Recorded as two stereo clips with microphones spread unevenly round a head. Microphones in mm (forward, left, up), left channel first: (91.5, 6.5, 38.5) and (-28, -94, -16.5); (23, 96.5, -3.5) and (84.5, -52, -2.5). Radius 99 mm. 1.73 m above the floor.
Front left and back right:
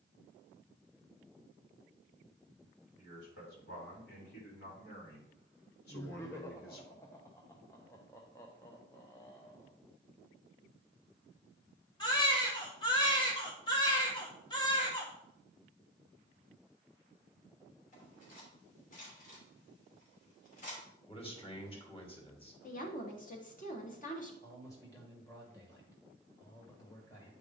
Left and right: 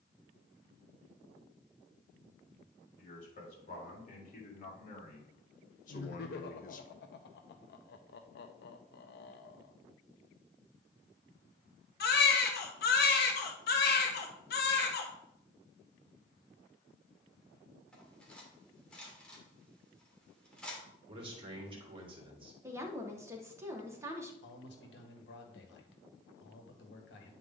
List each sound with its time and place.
3.0 s a man speaking: 75° left, 5 m
5.9 s laughter: 105° left, 0.7 m
12.0 s a baby crying: 100° left, 1.3 m
17.9 s cutlery clinking: 30° left, 2.5 m
21.1 s a man speaking: 10° right, 3 m
22.6 s a woman speaking: 5° left, 2 m
24.4 s a man speaking: 110° left, 1.7 m